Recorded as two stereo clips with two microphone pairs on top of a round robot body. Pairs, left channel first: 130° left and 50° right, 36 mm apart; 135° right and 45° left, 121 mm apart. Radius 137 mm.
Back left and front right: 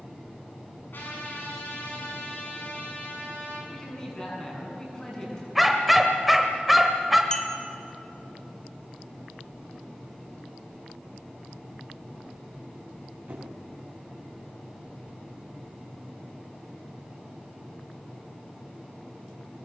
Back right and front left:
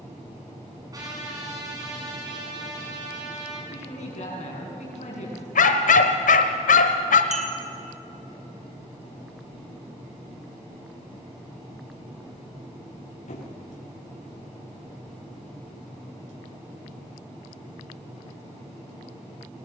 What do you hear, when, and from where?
0.9 s a trumpet: 105° left, 8.5 m
3.7 s a man speaking: 160° right, 7 m
5.5 s a dog barking: 140° right, 1.1 m
7.3 s a clink: 55° left, 3 m
13.3 s a squeak: 105° right, 3.5 m